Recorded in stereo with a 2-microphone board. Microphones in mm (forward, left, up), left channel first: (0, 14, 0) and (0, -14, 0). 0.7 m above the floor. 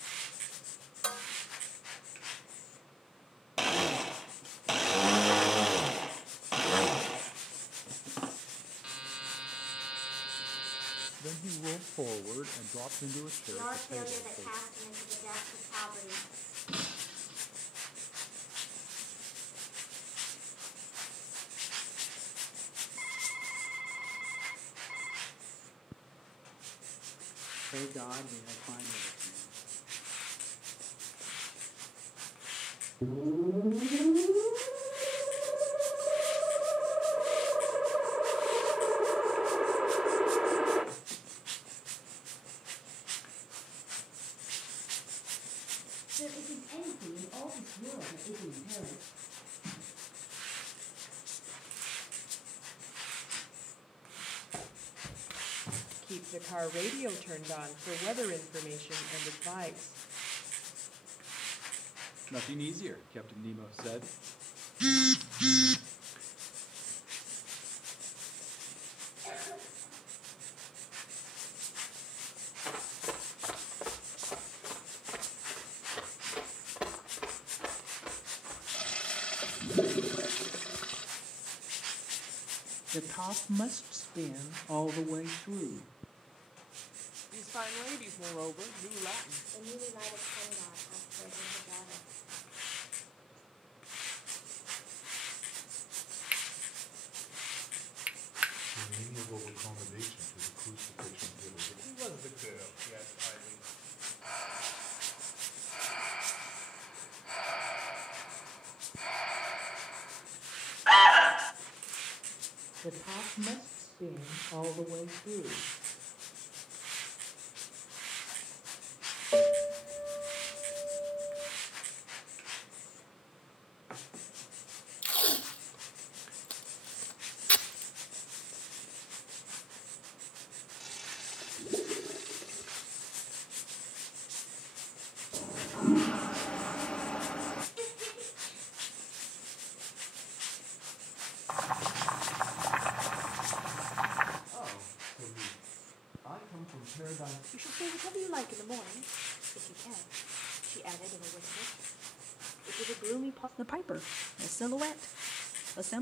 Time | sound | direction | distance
1.0 | dishes clattering | 30° left (ahead or behind) | 2 m
3.6 | a blender | 10° right (ahead or behind) | 0.5 m
8.8 | a buzzer | 40° right (ahead or behind) | 1.1 m
11.2 | a man speaking | 20° left (ahead or behind) | 0.6 m
13.5 | a woman speaking | 20° left (ahead or behind) | 9.5 m
16.7 | breaking glass | 55° right (ahead or behind) | 4 m
23.0 | typing on a keyboard | 40° right (ahead or behind) | 1.4 m
27.7 | a man speaking | 10° left (ahead or behind) | 1.2 m
33.0 | a whoosh | 35° right (ahead or behind) | 2.5 m
46.2 | a woman speaking | 40° left (ahead or behind) | 6.5 m
49.6 | a snare drum | 50° right (ahead or behind) | 6 m
54.5 | a clap | 80° right | 6 m
56.0 | a woman speaking | 40° right (ahead or behind) | 1.8 m
62.3 | a man speaking | 55° right (ahead or behind) | 1.5 m
64.8 | a phone buzzing | 35° right (ahead or behind) | 0.7 m
69.2 | a cough | 65° right (ahead or behind) | 4 m
72.7 | running footsteps | 40° right (ahead or behind) | 3 m
78.7 | a toilet flushing | 50° left (ahead or behind) | 0.6 m
82.9 | a woman speaking | 35° right (ahead or behind) | 1.6 m
87.3 | a woman speaking | 10° right (ahead or behind) | 1.1 m
89.5 | a woman speaking | 70° right (ahead or behind) | 3.5 m
96.3 | cutlery clinking | 65° right (ahead or behind) | 0.7 m
98.8 | a man speaking | 45° right (ahead or behind) | 3.5 m
101.8 | a man speaking | 75° right (ahead or behind) | 4.5 m
104.2 | breathing | 20° left (ahead or behind) | 7 m
110.9 | an alarm | 10° right (ahead or behind) | 1.0 m
112.8 | a woman speaking | 55° right (ahead or behind) | 3.5 m
119.3 | a piano | centre (ahead or behind) | 1.5 m
125.0 | tape being pulled | 65° left (ahead or behind) | 1.1 m
130.8 | a toilet flushing | 10° left (ahead or behind) | 0.8 m
135.3 | a toilet flushing | 35° left (ahead or behind) | 0.7 m
137.8 | a giggle | 30° right (ahead or behind) | 8 m
141.5 | boiling | 25° right (ahead or behind) | 2 m
144.5 | a man speaking | 60° right (ahead or behind) | 6.5 m
147.5 | a woman speaking | 70° right (ahead or behind) | 2 m
153.6 | a woman speaking | 10° left (ahead or behind) | 0.9 m